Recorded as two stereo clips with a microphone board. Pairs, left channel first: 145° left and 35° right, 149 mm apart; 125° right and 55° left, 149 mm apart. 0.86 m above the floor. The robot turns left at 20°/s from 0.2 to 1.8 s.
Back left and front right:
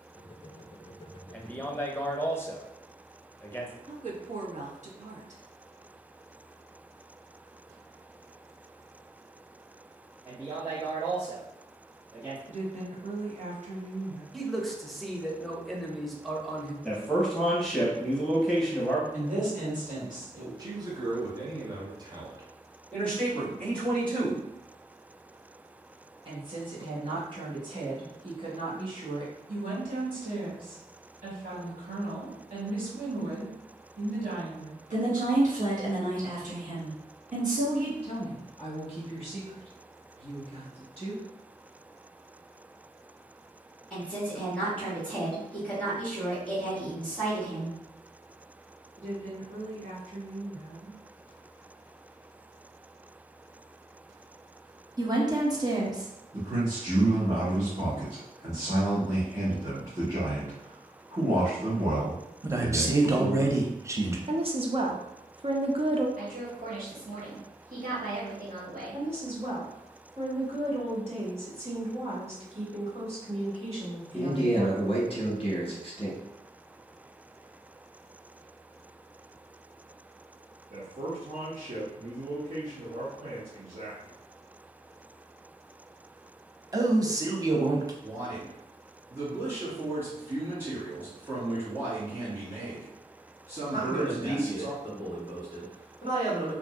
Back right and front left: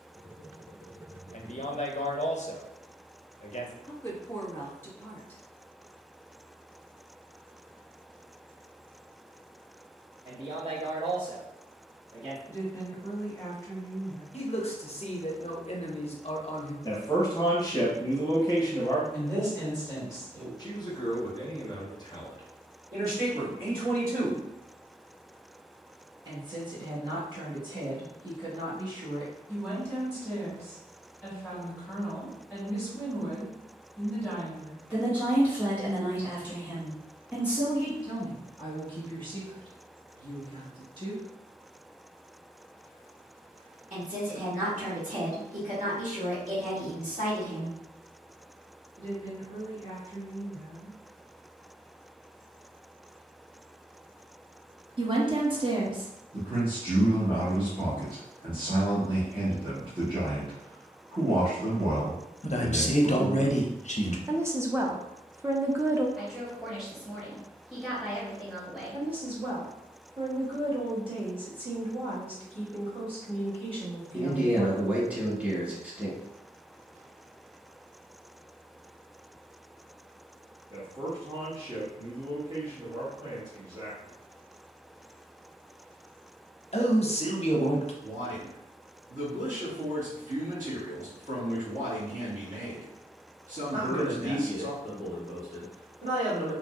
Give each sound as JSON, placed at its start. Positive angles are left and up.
{"t": 1.3, "sound": "a man speaking", "azimuth_deg": -135, "distance_m": 0.6}
{"t": 3.9, "sound": "a woman speaking", "azimuth_deg": -50, "distance_m": 0.8}
{"t": 10.2, "sound": "a man speaking", "azimuth_deg": 40, "distance_m": 1.1}
{"t": 12.5, "sound": "a woman speaking", "azimuth_deg": -55, "distance_m": 0.7}
{"t": 14.3, "sound": "a man speaking", "azimuth_deg": -125, "distance_m": 0.5}
{"t": 16.8, "sound": "a man speaking", "azimuth_deg": -130, "distance_m": 0.9}
{"t": 19.1, "sound": "a woman speaking", "azimuth_deg": -5, "distance_m": 1.6}
{"t": 20.6, "sound": "a man speaking", "azimuth_deg": -80, "distance_m": 0.7}
{"t": 22.9, "sound": "a man speaking", "azimuth_deg": 65, "distance_m": 1.6}
{"t": 26.2, "sound": "a woman speaking", "azimuth_deg": 10, "distance_m": 1.3}
{"t": 29.5, "sound": "a woman speaking", "azimuth_deg": -20, "distance_m": 1.6}
{"t": 34.9, "sound": "a woman speaking", "azimuth_deg": -25, "distance_m": 1.8}
{"t": 38.0, "sound": "a woman speaking", "azimuth_deg": 105, "distance_m": 1.3}
{"t": 43.9, "sound": "a woman speaking", "azimuth_deg": 65, "distance_m": 1.4}
{"t": 49.0, "sound": "a woman speaking", "azimuth_deg": 5, "distance_m": 1.3}
{"t": 55.0, "sound": "a woman speaking", "azimuth_deg": 20, "distance_m": 0.8}
{"t": 56.3, "sound": "a man speaking", "azimuth_deg": 20, "distance_m": 1.1}
{"t": 62.4, "sound": "a man speaking", "azimuth_deg": -100, "distance_m": 0.5}
{"t": 64.3, "sound": "a woman speaking", "azimuth_deg": -10, "distance_m": 0.5}
{"t": 66.2, "sound": "a woman speaking", "azimuth_deg": -30, "distance_m": 0.9}
{"t": 68.9, "sound": "a woman speaking", "azimuth_deg": 10, "distance_m": 1.3}
{"t": 74.1, "sound": "a man speaking", "azimuth_deg": 130, "distance_m": 0.9}
{"t": 80.7, "sound": "a man speaking", "azimuth_deg": -5, "distance_m": 0.8}
{"t": 86.7, "sound": "a man speaking", "azimuth_deg": -95, "distance_m": 0.6}
{"t": 88.0, "sound": "a man speaking", "azimuth_deg": 40, "distance_m": 1.7}
{"t": 93.7, "sound": "a man speaking", "azimuth_deg": 30, "distance_m": 1.9}